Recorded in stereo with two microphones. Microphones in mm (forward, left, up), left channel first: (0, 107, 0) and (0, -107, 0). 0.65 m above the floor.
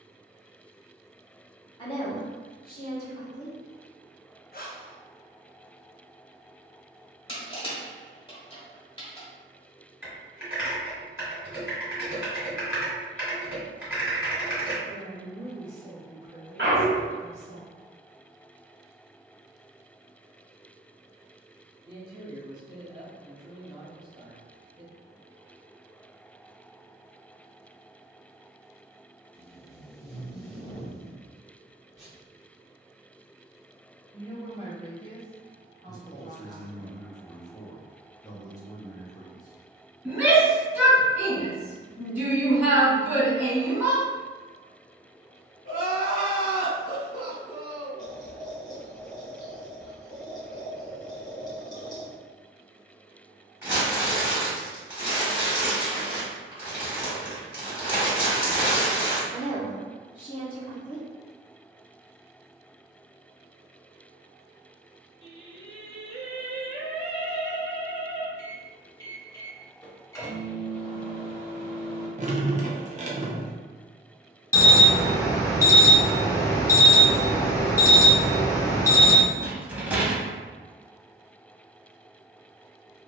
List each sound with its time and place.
1.8 s a woman speaking: 25° left (ahead or behind), 1.2 m; by 3.5 s 55° left (ahead or behind), 1.8 m
4.5 s breathing: 45° left (ahead or behind), 0.5 m
7.3 s crushing: 25° left (ahead or behind), 1.1 m
10.0 s typing on a keyboard: 10° right (ahead or behind), 1.9 m
14.8 s a woman speaking: 15° right (ahead or behind), 0.9 m
16.6 s a clunk: 55° right (ahead or behind), 0.9 m
21.9 s a man speaking: 20° right (ahead or behind), 1.1 m
29.3 s tape being pulled: centre (ahead or behind), 1.4 m
34.1 s a woman speaking: 25° left (ahead or behind), 1.2 m
35.9 s a man speaking: 15° left (ahead or behind), 0.8 m
40.0 s a shout: 10° right (ahead or behind), 2.0 m
45.6 s crying: 45° left (ahead or behind), 1.5 m
48.0 s boiling: 20° left (ahead or behind), 1.1 m
53.6 s crumpling: 10° right (ahead or behind), 1.9 m
59.3 s a woman speaking: 25° left (ahead or behind), 1.1 m
65.2 s singing: 25° right (ahead or behind), 0.9 m
68.4 s a microwave: 15° left (ahead or behind), 0.9 m
72.2 s dripping: 35° right (ahead or behind), 0.6 m
74.5 s an alarm: 15° left (ahead or behind), 0.8 m
79.4 s a rattle: 5° right (ahead or behind), 0.7 m